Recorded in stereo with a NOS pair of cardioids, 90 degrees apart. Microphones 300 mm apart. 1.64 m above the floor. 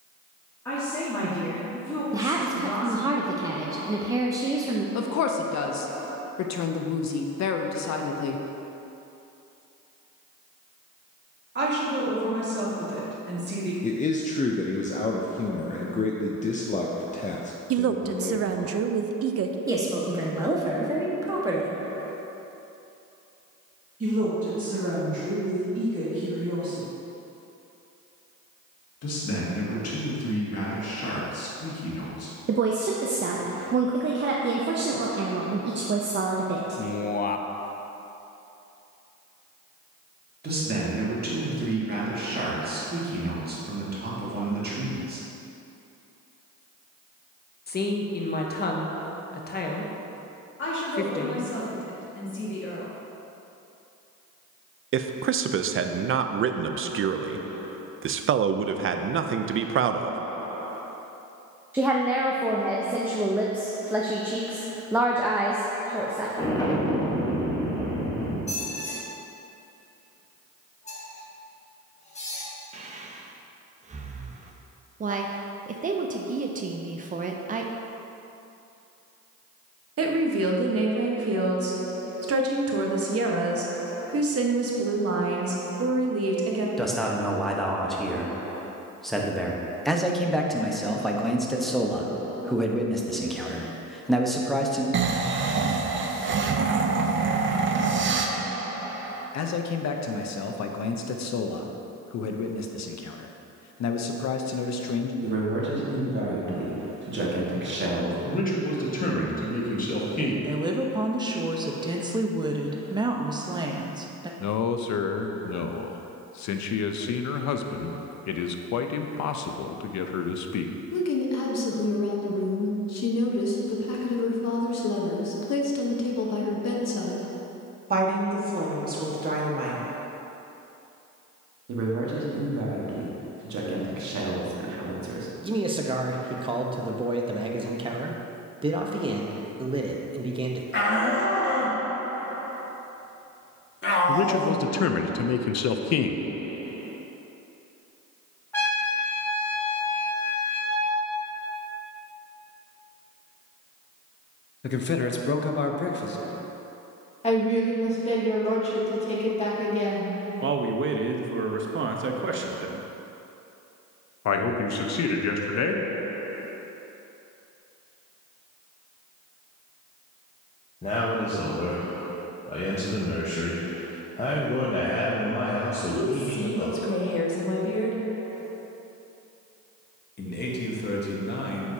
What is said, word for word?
I say, my dear, the fuel The will hat is soon cut from the heart exhaust. of the cabbage, and a pair of shears from the... Of course it does, returned the woozy very decidedly. I shall go over myself with it and see the... It is true that he was out of humor and greatly disliked the task. He looked at Sir Andrew with eager... He has spoken very well of her, very properly. He looked at Sir Andrew with eager curiosity. Just then there were two or three rather sharp, squeaky notes. The boys took the stab, one quickly cut up the unfortunate little animal, and each boy swallowed a bit. Just then there were two or three rather sharp, squeaky notes from the top of one of the trees. Seeing in my tongue a tail, I shall go over myself with it and see the Earl. If Chrysippus had not written obscurely, this fellow would have had nothing to be proud of. She had a narrow forehead, sensual lips, fleshy cheeks, large eyes, short sight. Why, if they were to guillotine me for it, I... It revealed the neighboring fields, stretching toward the Sierras, whose sinuous blue lines were relieved against... Dost thou know why thou art here? Said the Baron. As I came back to myself, I glanced at Sola, who had witnessed this encounter, and I was surprised to... As I came back to myself, I glanced at Sola, who had witnessed this encounter, and I was surprised to notice strange... He reverted invariably to gigantic shadow. Richard was determined to make himself king. They live upon the shores of densely wooded, mountainous lands. No, sir, no. Since she has seen her husband, it is quite impossible to get her to speak. Looking absently around the room, she noticed the packet of her father's letters placed on the table by her bedside. Fighting the flames with dynamite. He reverted invariably to gigantic shells and howitzers. Give me a cigar, he called to the boy at the magazine counter, bit off the end, lit it, and began to... Richard was determined to make himself king. The Confederates broke up our breakfast. I really must beg your lordship to take it back again. While we waited for a response, I questioned him. I hope you succeeded yesterday. Now it is over. I enter the nursery. I am going to have in my house a little see those gray hairs in my beard. In eighteen thirty-nine,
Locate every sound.
0.7 s a woman speaking: 10° left, 1.5 m
2.1 s a woman speaking: 10° right, 0.7 m
5.0 s a woman speaking: 65° left, 0.6 m
11.6 s a woman speaking: 35° right, 1.9 m
13.8 s a man speaking: 25° left, 0.5 m
17.7 s a woman speaking: 50° right, 0.6 m
19.7 s a woman speaking: 10° right, 1.4 m
24.0 s a woman speaking: 25° right, 1.9 m
29.0 s a man speaking: 55° left, 1.8 m
32.5 s a woman speaking: 35° right, 0.6 m
36.8 s a man speaking: 30° left, 0.5 m
40.4 s a man speaking: 30° right, 2 m
47.7 s a woman speaking: 30° left, 1.0 m
50.6 s a woman speaking: 40° left, 1.9 m
54.9 s a man speaking: 45° right, 0.5 m
61.7 s a woman speaking: 5° right, 0.6 m
66.4 s an explosion: 15° left, 1.2 m
68.5 s a squeak: 20° left, 1.5 m
72.7 s breathing: 25° right, 0.7 m
75.0 s a woman speaking: 25° right, 0.6 m
80.0 s a woman speaking: 50° right, 1.2 m
86.8 s a man speaking: straight ahead, 1.1 m
89.8 s a man speaking: straight ahead, 0.9 m
94.9 s snoring: 40° right, 0.6 m
99.3 s a man speaking: 60° left, 0.7 m
105.2 s a man speaking: 35° right, 2.0 m
108.2 s a man speaking: 25° left, 1.4 m
110.4 s a woman speaking: 15° right, 0.7 m
114.4 s a man speaking: 65° left, 0.6 m
120.9 s a woman speaking: 55° left, 1.0 m
127.9 s a woman speaking: 30° right, 1.6 m
131.7 s a man speaking: 65° right, 1.5 m
135.4 s a man speaking: 15° right, 0.8 m
140.7 s a shout: 35° left, 1.9 m
144.1 s a man speaking: 60° left, 0.5 m
148.5 s a trumpet: 5° left, 1.7 m
154.6 s a man speaking: 35° left, 0.7 m
157.2 s a woman speaking: 20° left, 1.6 m
160.4 s a man speaking: 40° right, 0.8 m
164.2 s a man speaking: 60° left, 0.9 m
170.8 s a man speaking: 20° left, 1.0 m
175.8 s a woman speaking: 45° left, 1.5 m
180.2 s a man speaking: 35° left, 1.2 m